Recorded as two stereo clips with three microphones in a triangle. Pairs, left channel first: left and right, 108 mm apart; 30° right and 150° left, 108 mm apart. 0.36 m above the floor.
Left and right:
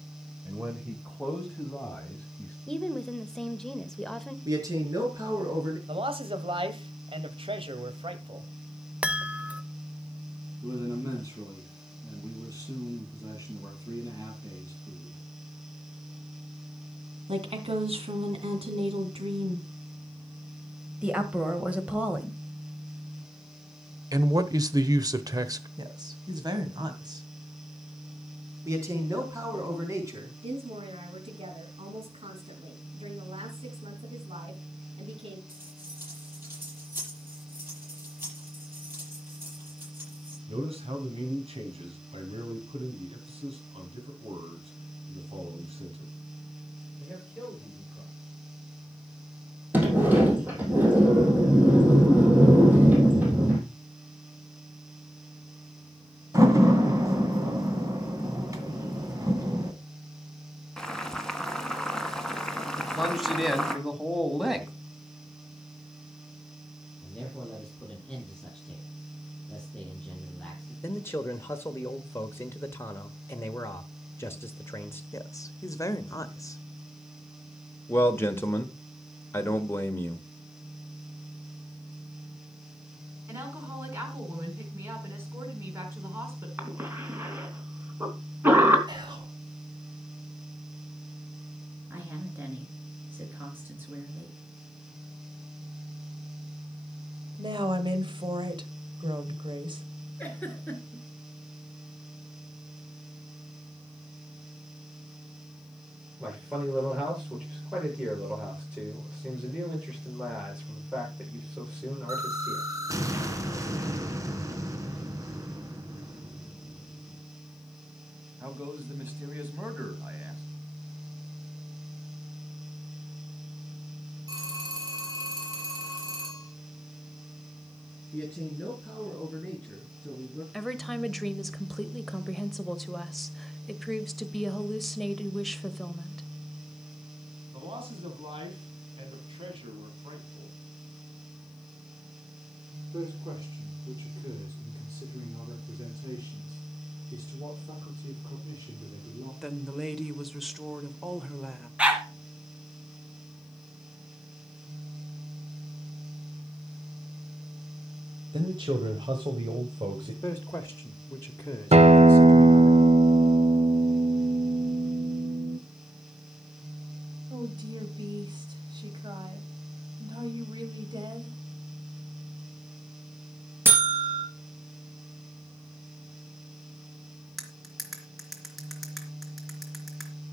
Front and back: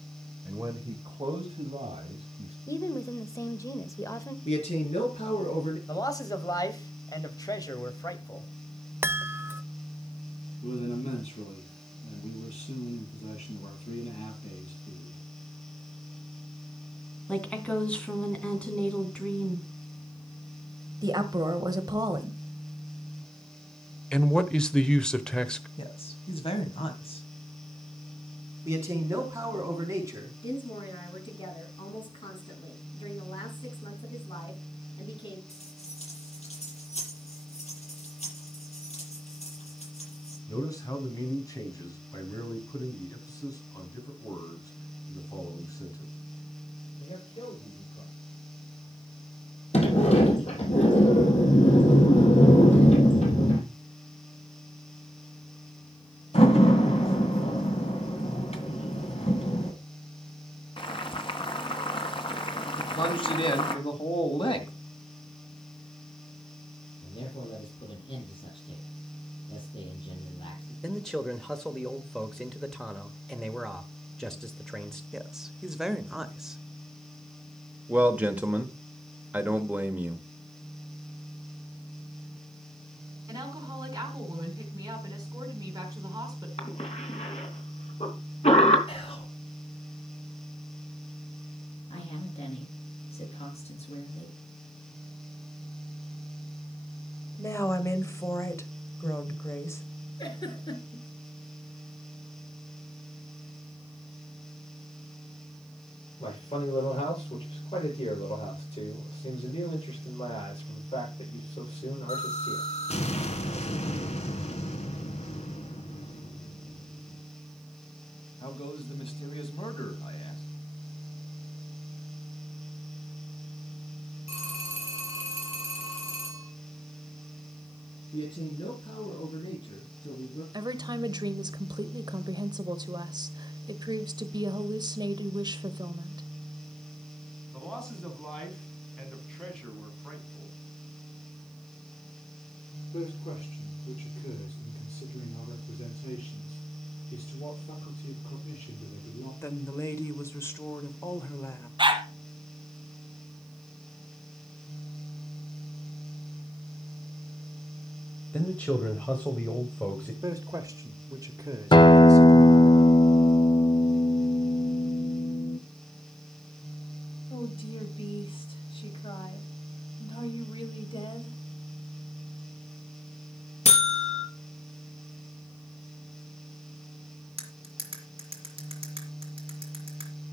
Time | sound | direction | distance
0.5 | a man speaking | 140° right | 1.0 m
2.7 | a woman speaking | 10° left | 1.0 m
4.5 | a man speaking | 35° right | 5 m
5.9 | a man speaking | 80° right | 1.5 m
9.0 | a chime | 155° right | 0.5 m
10.6 | a man speaking | 30° right | 8.5 m
17.3 | a woman speaking | 110° right | 3 m
21.0 | a woman speaking | 165° right | 1.4 m
24.1 | a man speaking | 110° right | 1.0 m
25.8 | a woman speaking | 45° right | 2.5 m
28.6 | a man speaking | 150° right | 3.5 m
30.4 | a woman speaking | 65° right | 4 m
35.5 | keys jangling | 20° right | 7 m
40.5 | a man speaking | 85° right | 3.5 m
47.0 | a man speaking | 10° right | 7.5 m
49.7 | a sliding door | 15° right | 3.5 m
56.3 | a door slam | 30° right | 2.5 m
60.8 | boiling | 5° left | 1.5 m
62.8 | a man speaking | straight ahead | 2 m
67.0 | a man speaking | 10° left | 6.5 m
70.8 | a man speaking | 55° left | 1.1 m
75.1 | a woman speaking | 70° left | 1.0 m
77.9 | a man speaking | 95° left | 1.1 m
83.3 | a woman speaking | 150° right | 4 m
86.6 | a cough | 20° right | 3 m
88.9 | whispering | 45° right | 3 m
91.9 | a woman speaking | 20° right | 5 m
97.4 | a woman speaking | 85° right | 1.6 m
100.2 | a giggle | 15° left | 2 m
106.2 | a man speaking | 10° right | 7.5 m
112.1 | an explosion | 30° right | 1.4 m
118.4 | a man speaking | 20° right | 2.5 m
124.3 | a phone ringing | 35° right | 4 m
128.1 | a man speaking | 10° left | 5 m
130.5 | a woman speaking | straight behind | 1.2 m
137.5 | a man speaking | 115° right | 4 m
142.9 | a man speaking | 35° right | 6.5 m
149.4 | a woman speaking | straight ahead | 1.0 m
151.8 | a dog barking | 170° right | 1.6 m
158.3 | a man speaking | 105° right | 1.5 m
160.2 | a man speaking | 130° left | 1.3 m
161.7 | a guitar | 75° right | 0.6 m
167.3 | a woman speaking | 50° right | 2.5 m
173.7 | a buzzer | 20° right | 3 m
177.4 | cutlery clinking | straight behind | 3 m